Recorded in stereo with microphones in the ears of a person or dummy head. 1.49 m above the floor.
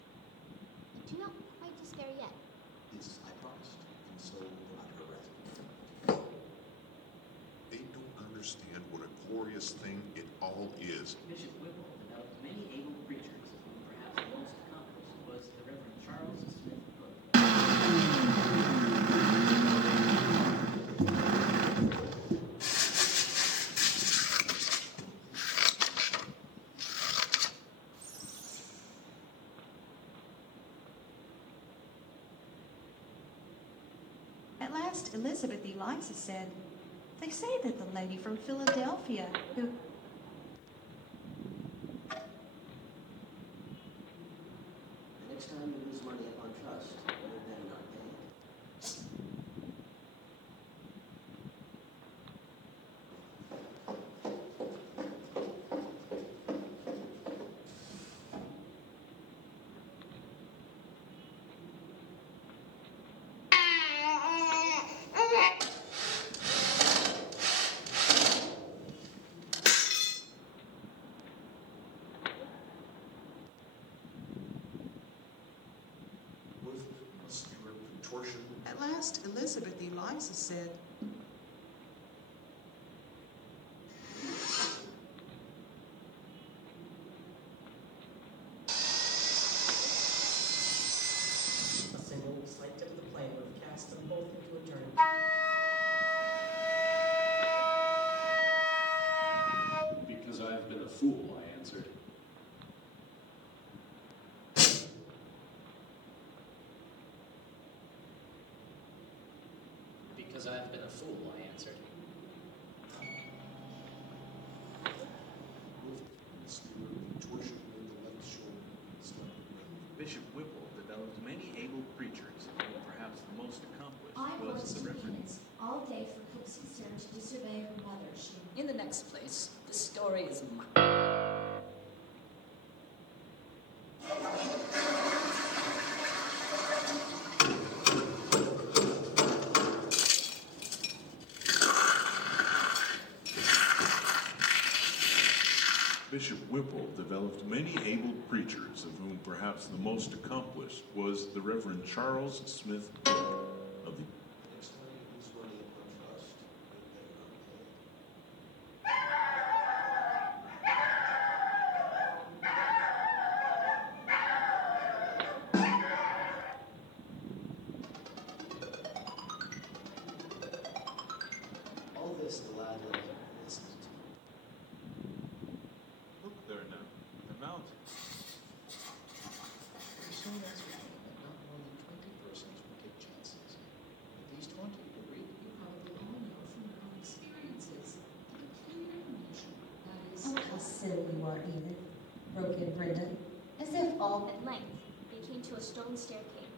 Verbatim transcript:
Do not quite as scary yet. Yes, I promised, and so will not her rest. They don't understand what a glorious thing it all is. Bishop Whipple developed many able preachers, whom perhaps the most accomplished was the Reverend Charles Smith Cook. At last, Elizabeth Eliza said, "They say that the lady from Philadelphia who..." The next time you lose money upon trust, better than not pay At last, Elizabeth Eliza said, a single slight tip of the plane would have cast them both into a turn. Because I've been a fool, I answered. Because I've been a fool, I answered. Bishop Whipple developed many able preachers, and perhaps the most accomplished I was the Reverend. All day for Cook's concern to disobey her mother. She... In the next place, the story is mine. Bishop Whipple developed many able preachers, of whom perhaps the most accomplished was the Reverend Charles Smith Cook of the... All this the lad left listened to. There now, the mountain. The stone ascertained that not more than twenty persons would take chances. But these twenty were really... You probably all know from your own experiences that a clear nation, that is... Oh, how silly you are, Enid, broke in Brenda. As if all at length they came to a stone staircase,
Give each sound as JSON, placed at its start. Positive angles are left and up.
{"t": 0.9, "sound": "a woman speaking", "side_deg": -60, "distance_m": 0.7}
{"t": 2.9, "sound": "a man speaking", "side_deg": 35, "distance_m": 5.0}
{"t": 5.5, "sound": "a doorbell", "side_deg": 45, "distance_m": 0.5}
{"t": 7.7, "sound": "a man speaking", "side_deg": 80, "distance_m": 1.5}
{"t": 11.2, "sound": "a man speaking", "side_deg": 10, "distance_m": 7.0}
{"t": 17.3, "sound": "a drill", "side_deg": -65, "distance_m": 1.6}
{"t": 22.6, "sound": "crumpling", "side_deg": 70, "distance_m": 4.0}
{"t": 24.1, "sound": "scissors", "side_deg": 70, "distance_m": 0.5}
{"t": 27.9, "sound": "a squeak", "side_deg": -40, "distance_m": 2.5}
{"t": 34.6, "sound": "a woman speaking", "side_deg": 5, "distance_m": 1.4}
{"t": 38.7, "sound": "tapping", "side_deg": -65, "distance_m": 1.3}
{"t": 42.1, "sound": "tapping", "side_deg": 10, "distance_m": 7.0}
{"t": 45.2, "sound": "a man speaking", "side_deg": -20, "distance_m": 7.5}
{"t": 48.8, "sound": "a whoosh", "side_deg": 0, "distance_m": 3.0}
{"t": 53.1, "sound": "running footsteps", "side_deg": -30, "distance_m": 5.5}
{"t": 57.7, "sound": "a drawer", "side_deg": -50, "distance_m": 5.5}
{"t": 63.5, "sound": "a baby crying", "side_deg": 60, "distance_m": 0.9}
{"t": 65.6, "sound": "a drill", "side_deg": -65, "distance_m": 3.5}
{"t": 69.7, "sound": "breaking glass", "side_deg": 65, "distance_m": 1.3}
{"t": 76.6, "sound": "a man speaking", "side_deg": -20, "distance_m": 4.0}
{"t": 78.7, "sound": "a woman speaking", "side_deg": 75, "distance_m": 1.0}
{"t": 81.0, "sound": "a thud", "side_deg": -35, "distance_m": 1.6}
{"t": 83.9, "sound": "a zipper", "side_deg": 65, "distance_m": 5.0}
{"t": 88.7, "sound": "sawing", "side_deg": -65, "distance_m": 5.5}
{"t": 91.9, "sound": "a man speaking", "side_deg": -70, "distance_m": 3.0}
{"t": 95.0, "sound": "a flute", "side_deg": 10, "distance_m": 1.0}
{"t": 99.9, "sound": "a man speaking", "side_deg": 30, "distance_m": 7.5}
{"t": 104.6, "sound": "a whoosh", "side_deg": 80, "distance_m": 0.9}
{"t": 110.0, "sound": "a man speaking", "side_deg": -45, "distance_m": 2.5}
{"t": 112.9, "sound": "a microwave", "side_deg": -45, "distance_m": 5.5}
{"t": 115.8, "sound": "a man speaking", "side_deg": -60, "distance_m": 1.9}
{"t": 120.0, "sound": "a man speaking", "side_deg": -10, "distance_m": 1.6}
{"t": 124.2, "sound": "a woman speaking", "side_deg": -40, "distance_m": 7.0}
{"t": 128.6, "sound": "a man speaking", "side_deg": 55, "distance_m": 1.7}
{"t": 130.8, "sound": "a piano", "side_deg": -50, "distance_m": 0.5}
{"t": 134.0, "sound": "a toilet flushing", "side_deg": -10, "distance_m": 7.5}
{"t": 137.4, "sound": "hammering", "side_deg": 70, "distance_m": 3.0}
{"t": 139.9, "sound": "a crack", "side_deg": 70, "distance_m": 1.2}
{"t": 146.1, "sound": "a man speaking", "side_deg": 30, "distance_m": 1.1}
{"t": 153.1, "sound": "a piano", "side_deg": 30, "distance_m": 2.0}
{"t": 154.4, "sound": "a man speaking", "side_deg": -45, "distance_m": 5.0}
{"t": 158.8, "sound": "a dog barking", "side_deg": 40, "distance_m": 1.6}
{"t": 165.5, "sound": "a snare drum", "side_deg": 20, "distance_m": 2.5}
{"t": 167.8, "sound": "a ringtone", "side_deg": -45, "distance_m": 2.5}
{"t": 171.9, "sound": "a man speaking", "side_deg": 40, "distance_m": 4.5}
{"t": 176.2, "sound": "a man speaking", "side_deg": -35, "distance_m": 1.2}
{"t": 177.8, "sound": "writing", "side_deg": 10, "distance_m": 5.5}
{"t": 179.9, "sound": "a man speaking", "side_deg": 40, "distance_m": 2.5}
{"t": 185.4, "sound": "a woman speaking", "side_deg": -85, "distance_m": 6.5}
{"t": 190.2, "sound": "a woman speaking", "side_deg": 35, "distance_m": 7.5}
{"t": 194.3, "sound": "a woman speaking", "side_deg": -30, "distance_m": 1.8}